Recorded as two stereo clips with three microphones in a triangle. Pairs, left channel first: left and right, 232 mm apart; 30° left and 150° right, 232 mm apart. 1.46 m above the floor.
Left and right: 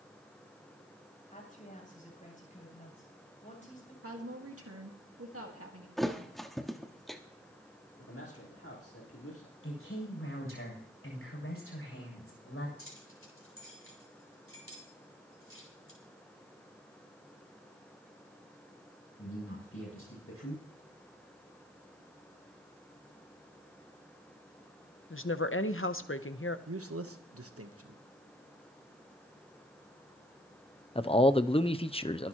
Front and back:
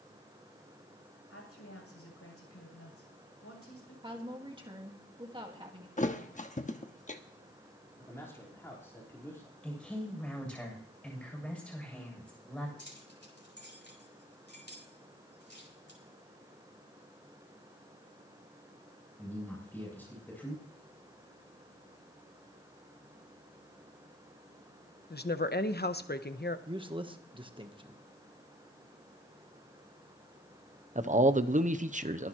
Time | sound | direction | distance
1.3 | a woman speaking | 35° left | 7.5 m
4.0 | a woman speaking | 80° right | 1.9 m
6.0 | a thud | straight ahead | 1.0 m
8.0 | a man speaking | 110° left | 4.5 m
9.6 | a woman speaking | 115° left | 8 m
12.8 | keys jangling | 70° left | 4.5 m
19.2 | a man speaking | 115° left | 8 m
25.1 | a woman speaking | 70° left | 0.9 m
26.7 | a man speaking | 80° right | 1.3 m
30.9 | a man speaking | 155° left | 0.7 m